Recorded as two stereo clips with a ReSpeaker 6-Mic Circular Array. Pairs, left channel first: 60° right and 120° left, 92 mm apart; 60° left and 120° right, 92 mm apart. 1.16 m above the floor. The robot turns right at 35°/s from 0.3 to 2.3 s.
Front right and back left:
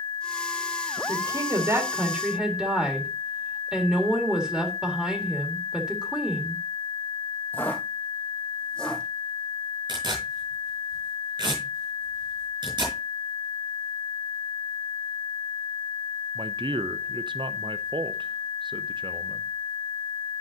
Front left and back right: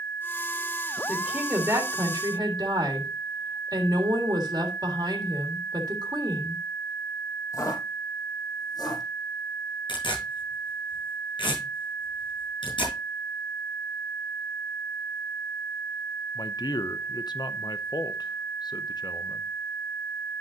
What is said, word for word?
The king of that country had died, and no one was left behind him but the queen. "My dear, it's not my fault," said the gentleman.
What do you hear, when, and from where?
1.1 s a woman speaking: 160° left, 1.9 m; by 6.6 s 160° right, 1.9 m
7.5 s footsteps: 10° left, 2.5 m; by 9.0 s 20° left, 3.5 m
9.9 s tearing paper: 90° left, 6.5 m
16.4 s a man speaking: 95° left, 0.7 m